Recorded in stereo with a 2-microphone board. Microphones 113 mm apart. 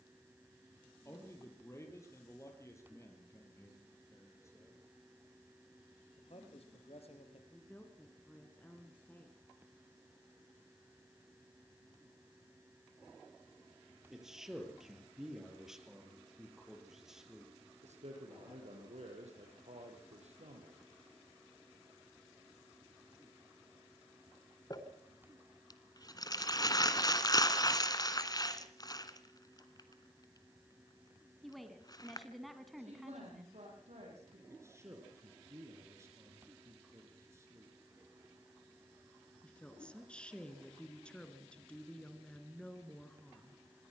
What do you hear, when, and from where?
1.1 s a man speaking: 25° left (ahead or behind), 4.5 m
6.2 s a man speaking: 60° left (ahead or behind), 4.5 m
7.5 s a woman speaking: 15° left (ahead or behind), 2.5 m
14.1 s a man speaking: 5° right (ahead or behind), 5 m
17.8 s a man speaking: 80° right, 5.5 m
24.7 s crumpling: 35° left (ahead or behind), 1.6 m
31.4 s a woman speaking: centre (ahead or behind), 1.2 m
32.8 s a woman speaking: 70° right (ahead or behind), 9.5 m
34.5 s a man speaking: 25° right (ahead or behind), 3 m
39.4 s a woman speaking: 10° left (ahead or behind), 3 m